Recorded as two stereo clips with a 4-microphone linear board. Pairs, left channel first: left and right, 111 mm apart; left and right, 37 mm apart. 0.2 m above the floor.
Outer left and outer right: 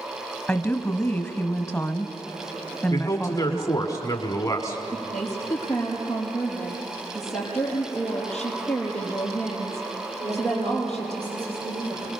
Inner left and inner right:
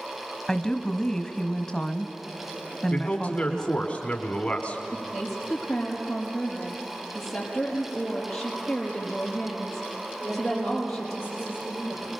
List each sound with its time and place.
0.5 s a woman speaking: 5° left (ahead or behind), 1.1 m
2.9 s a man speaking: 30° left (ahead or behind), 1.3 m
4.9 s a woman speaking: 5° left (ahead or behind), 5.5 m
10.2 s a woman speaking: 70° right (ahead or behind), 9 m